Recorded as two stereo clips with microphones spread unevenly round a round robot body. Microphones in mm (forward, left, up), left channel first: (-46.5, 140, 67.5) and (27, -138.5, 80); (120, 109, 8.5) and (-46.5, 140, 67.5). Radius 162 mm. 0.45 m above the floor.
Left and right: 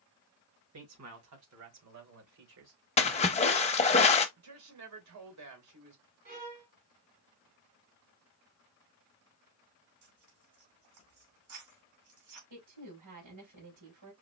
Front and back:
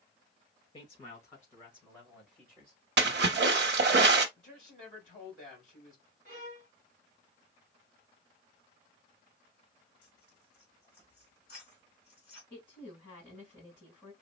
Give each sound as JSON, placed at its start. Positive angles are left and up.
{"t": 0.7, "sound": "a man speaking", "azimuth_deg": -65, "distance_m": 2.0}
{"t": 3.0, "sound": "a splash", "azimuth_deg": 175, "distance_m": 0.7}
{"t": 4.4, "sound": "a woman speaking", "azimuth_deg": -85, "distance_m": 2.5}
{"t": 6.2, "sound": "a violin", "azimuth_deg": -125, "distance_m": 1.8}
{"t": 10.0, "sound": "tearing paper", "azimuth_deg": -95, "distance_m": 2.0}
{"t": 12.5, "sound": "a woman speaking", "azimuth_deg": -85, "distance_m": 3.5}